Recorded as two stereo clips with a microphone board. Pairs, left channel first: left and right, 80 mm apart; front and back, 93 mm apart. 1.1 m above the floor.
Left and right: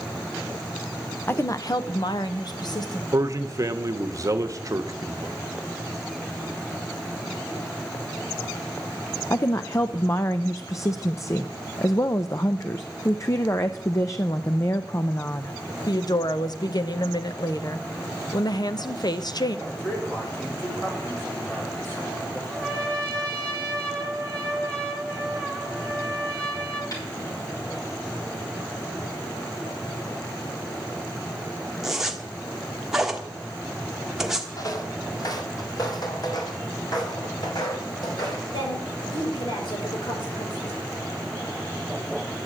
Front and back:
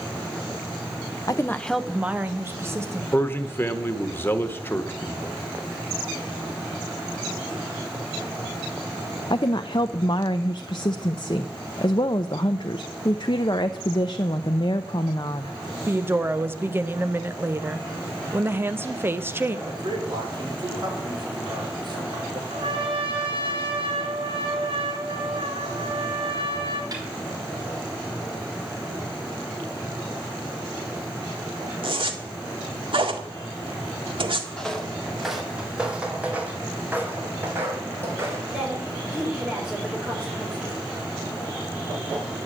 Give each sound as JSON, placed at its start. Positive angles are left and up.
{"t": 1.3, "sound": "a woman speaking", "azimuth_deg": 30, "distance_m": 0.7}
{"t": 3.1, "sound": "a man speaking", "azimuth_deg": -60, "distance_m": 1.2}
{"t": 9.3, "sound": "a woman speaking", "azimuth_deg": 35, "distance_m": 0.6}
{"t": 15.9, "sound": "a woman speaking", "azimuth_deg": 115, "distance_m": 0.8}
{"t": 19.7, "sound": "a man speaking", "azimuth_deg": 150, "distance_m": 5.0}
{"t": 22.5, "sound": "a trumpet", "azimuth_deg": 165, "distance_m": 3.0}
{"t": 26.9, "sound": "a snare drum", "azimuth_deg": 130, "distance_m": 5.5}
{"t": 31.8, "sound": "a zipper", "azimuth_deg": -175, "distance_m": 1.6}
{"t": 34.6, "sound": "footsteps", "azimuth_deg": 80, "distance_m": 1.6}
{"t": 38.5, "sound": "a woman speaking", "azimuth_deg": 100, "distance_m": 5.0}